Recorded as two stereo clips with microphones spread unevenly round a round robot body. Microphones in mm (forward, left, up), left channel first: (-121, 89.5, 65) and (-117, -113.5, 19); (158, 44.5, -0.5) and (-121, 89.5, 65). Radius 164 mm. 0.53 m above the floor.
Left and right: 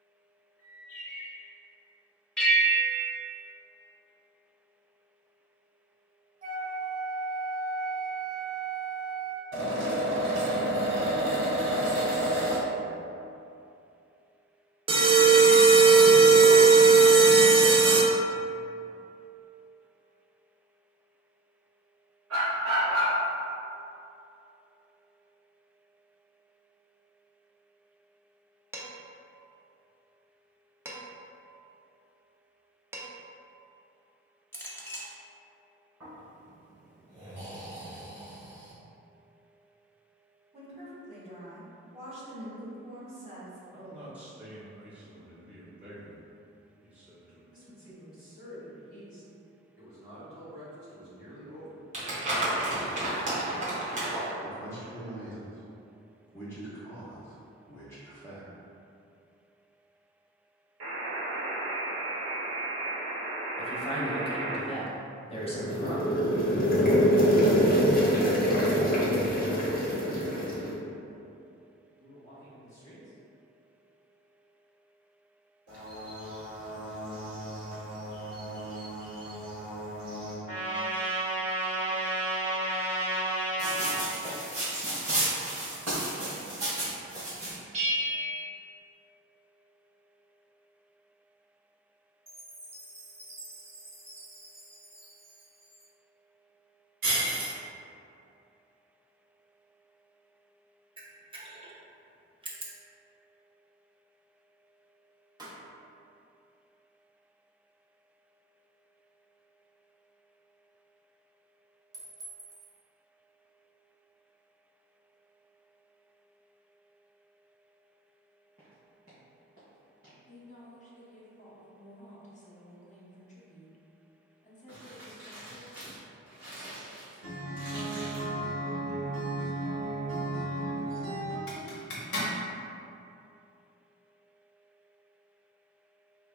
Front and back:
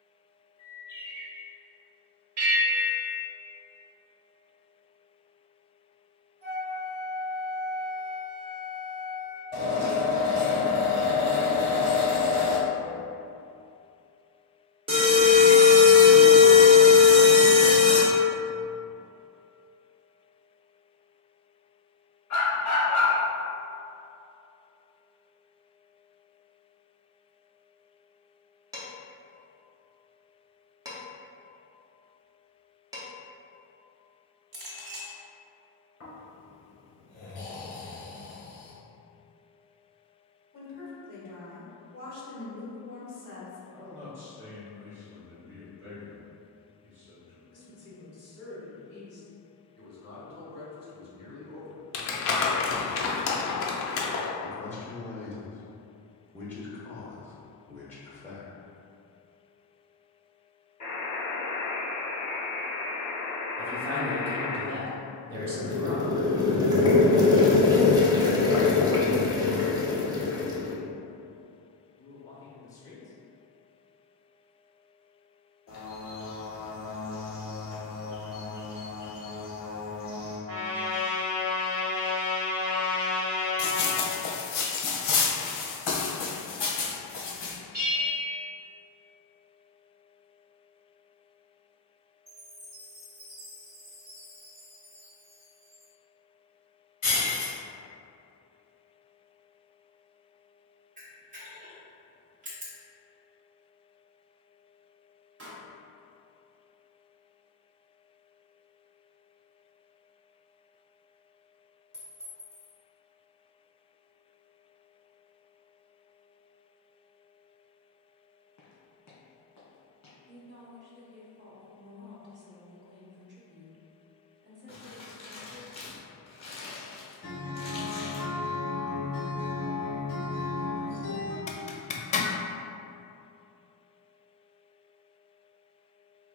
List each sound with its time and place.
0.6 s a bird: 45° left, 0.9 m
2.4 s a bell: straight behind, 0.9 m
6.4 s a flute: 140° right, 0.9 m
9.5 s a drill: 95° right, 1.5 m
14.9 s an alarm: 110° right, 0.6 m
22.3 s a dog barking: 55° right, 1.7 m
28.7 s dishes clattering: 100° right, 0.6 m
34.5 s a clink: 175° left, 1.0 m
36.0 s snoring: 15° right, 1.8 m
40.5 s a woman speaking: 45° right, 1.5 m
43.7 s a man speaking: 150° right, 1.4 m
47.5 s a woman speaking: 30° right, 2.0 m
49.8 s a man speaking: 25° right, 1.9 m
51.9 s crumpling: 40° right, 0.6 m
54.4 s a man speaking: straight ahead, 0.7 m
60.8 s a buzzer: 80° right, 1.4 m
63.6 s a man speaking: 160° left, 1.2 m
65.3 s boiling: 85° left, 0.8 m
72.0 s a man speaking: 10° left, 0.7 m
75.7 s a bird: 60° right, 1.7 m
80.5 s a trumpet: 150° right, 1.5 m
83.6 s running footsteps: 15° left, 0.7 m; by 87.6 s 35° right, 2.5 m
87.7 s a bell: 125° right, 1.1 m
92.3 s a chime: 155° right, 1.0 m
97.0 s breaking glass: 70° right, 1.7 m
101.0 s a camera shutter: 120° right, 0.8 m
105.4 s a pop: 135° right, 0.9 m
111.9 s a clink: 90° right, 0.7 m
118.6 s footsteps: 15° right, 1.4 m; by 120.2 s 30° right, 2.5 m
120.3 s a woman speaking: 135° left, 1.0 m
124.7 s crumpling: 35° right, 1.0 m
127.2 s a guitar: 50° right, 1.6 m
131.5 s a zipper: 50° left, 0.5 m